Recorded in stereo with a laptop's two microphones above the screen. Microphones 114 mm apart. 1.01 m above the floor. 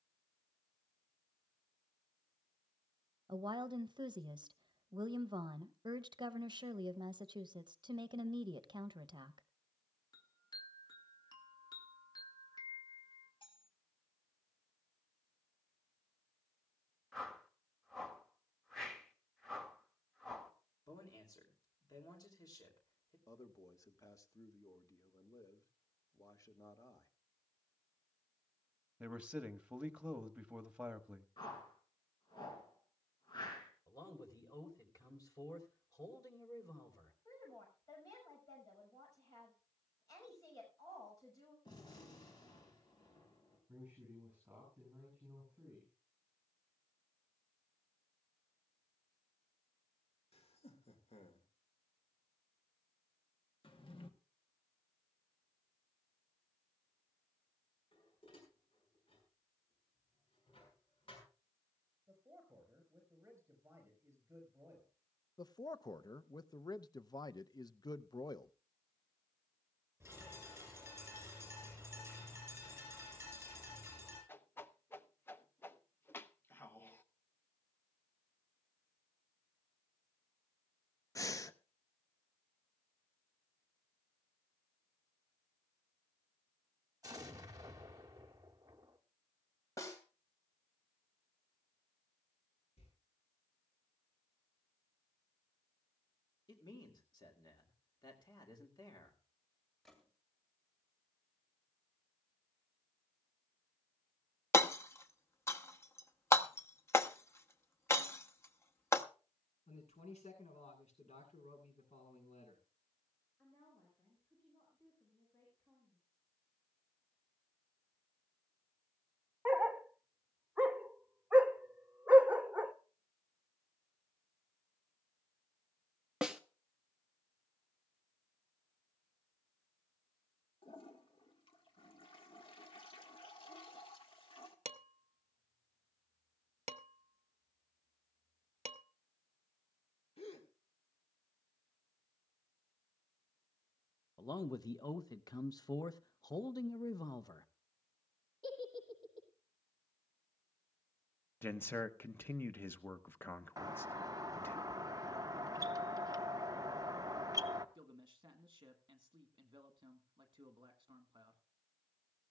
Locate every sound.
3.3 s a woman speaking: 40° right (ahead or behind), 0.8 m
10.1 s a chime: 35° left (ahead or behind), 2 m
13.4 s cutlery clinking: 50° left (ahead or behind), 4 m
17.1 s a whoosh: 5° left (ahead or behind), 1.8 m
20.9 s a man speaking: 35° left (ahead or behind), 3 m
23.3 s a man speaking: 30° left (ahead or behind), 1.5 m
29.0 s a man speaking: 10° right (ahead or behind), 1.3 m
31.4 s a whoosh: 40° left (ahead or behind), 3 m
33.9 s a man speaking: 35° left (ahead or behind), 4 m
37.2 s a woman speaking: 35° left (ahead or behind), 5.5 m
41.6 s a gunshot: 40° left (ahead or behind), 4 m
43.7 s a man speaking: 15° right (ahead or behind), 6 m
50.3 s laughter: 60° left (ahead or behind), 1.7 m
53.6 s a drawer: 50° left (ahead or behind), 1.0 m
57.9 s dishes clattering: 50° left (ahead or behind), 5.5 m
62.1 s a man speaking: 20° right (ahead or behind), 5.5 m
65.4 s a man speaking: 35° left (ahead or behind), 0.6 m
70.0 s a bird: 20° right (ahead or behind), 7 m
74.3 s a whoosh: 20° left (ahead or behind), 0.7 m
81.2 s breathing: 30° left (ahead or behind), 0.7 m
87.0 s an explosion: 30° right (ahead or behind), 1.0 m
89.8 s a snare drum: 30° left (ahead or behind), 2.5 m
92.8 s a door slam: 65° left (ahead or behind), 9 m
96.5 s a man speaking: 40° left (ahead or behind), 2 m
99.8 s a gunshot: centre (ahead or behind), 2.5 m
104.5 s hammering: 25° left (ahead or behind), 1.0 m
109.7 s a man speaking: 80° left, 10 m
113.4 s a woman speaking: 20° left (ahead or behind), 5.5 m
119.5 s a dog barking: 15° right (ahead or behind), 0.8 m
126.2 s a snare drum: 5° right (ahead or behind), 0.8 m
130.6 s a toilet flushing: 50° left (ahead or behind), 1.7 m
134.7 s dishes clattering: 75° right (ahead or behind), 0.6 m
140.2 s a gasp: 65° left (ahead or behind), 1.8 m
144.2 s a man speaking: 35° left (ahead or behind), 0.6 m
148.4 s a giggle: 45° left (ahead or behind), 5.5 m
151.4 s a man speaking: 20° left (ahead or behind), 0.9 m
153.6 s a doorbell: 30° right (ahead or behind), 0.6 m
157.8 s a man speaking: 40° right (ahead or behind), 1.5 m